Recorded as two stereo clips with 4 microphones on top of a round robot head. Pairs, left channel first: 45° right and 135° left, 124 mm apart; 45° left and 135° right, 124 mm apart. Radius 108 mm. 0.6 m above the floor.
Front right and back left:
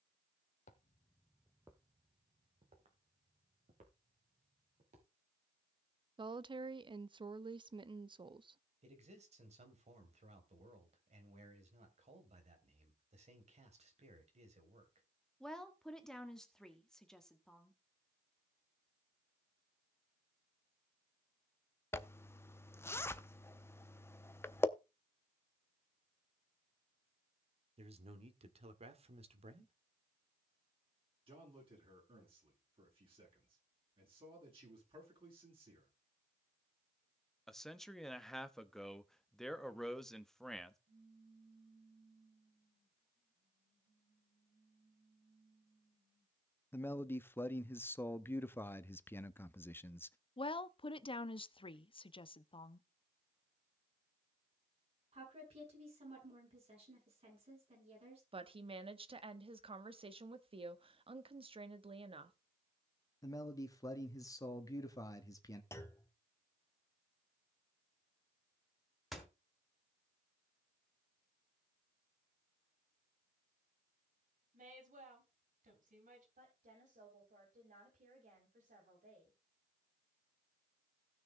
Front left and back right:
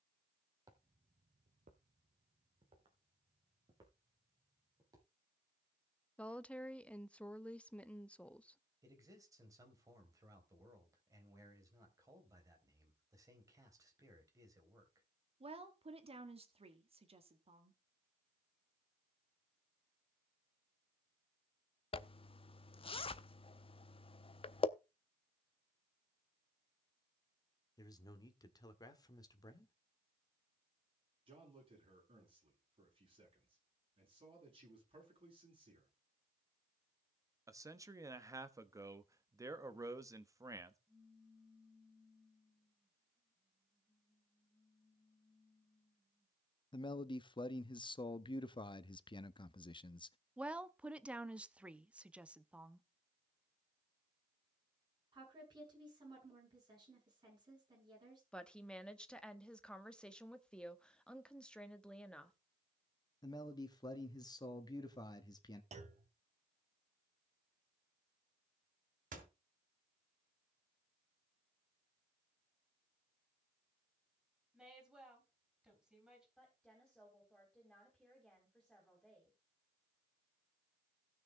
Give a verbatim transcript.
Solitary and sorely smitten souls. Well, put it down as three, suggested Fong. There is no need to telegraph for Mister Brand? A century and a half ago, there arose in France The melody flooding his soul beautified his piano compositions. Well, put it down as three, suggested Fong. Parker appeared to be somewhat more in possession of his senses than the others, but he managed to end his conversation with Theo unconstrainedly enough. The melody flooding his soul beautified his piano. May as well. Don't see much. But Dennis Oglethorpe did not appear again for several days.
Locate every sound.
0.7 s footsteps: 70° right, 1.2 m; by 5.0 s 165° left, 6 m
6.2 s a woman speaking: 120° left, 0.7 m
8.8 s a man speaking: 160° left, 3.5 m
15.4 s a woman speaking: 130° right, 1.7 m
21.9 s a zipper: 20° left, 0.7 m
27.8 s a man speaking: 105° left, 1.7 m
31.3 s a man speaking: straight behind, 8 m
37.5 s a man speaking: 130° right, 1.1 m
40.9 s a pop: 145° left, 4.5 m
46.7 s a man speaking: 20° left, 0.8 m
50.4 s a woman speaking: 60° right, 0.8 m
55.1 s a woman speaking: 170° left, 8.5 m
58.3 s a woman speaking: 125° left, 1.4 m
63.2 s a man speaking: 5° left, 1.5 m
65.7 s a clunk: 115° right, 1.5 m
69.1 s a door slam: 140° right, 3 m
74.5 s a woman speaking: 140° left, 6.5 m
76.4 s a woman speaking: 135° left, 5 m